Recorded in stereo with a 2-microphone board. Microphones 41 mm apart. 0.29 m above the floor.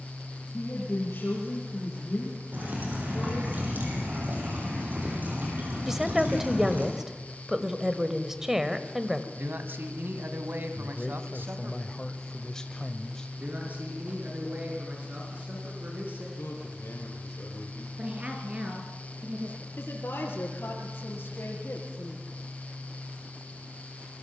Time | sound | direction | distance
0.5 | a woman speaking | 75° left (ahead or behind) | 8 m
2.5 | dripping | 45° right (ahead or behind) | 6.5 m
5.9 | a woman speaking | 10° right (ahead or behind) | 1.5 m
9.4 | a man speaking | 55° right (ahead or behind) | 2 m
10.8 | a man speaking | 15° left (ahead or behind) | 1.2 m
13.4 | a man speaking | 40° right (ahead or behind) | 5.5 m
16.4 | a man speaking | 80° left | 6 m
18.0 | a woman speaking | 30° right (ahead or behind) | 4.5 m
19.8 | a woman speaking | 65° left (ahead or behind) | 5 m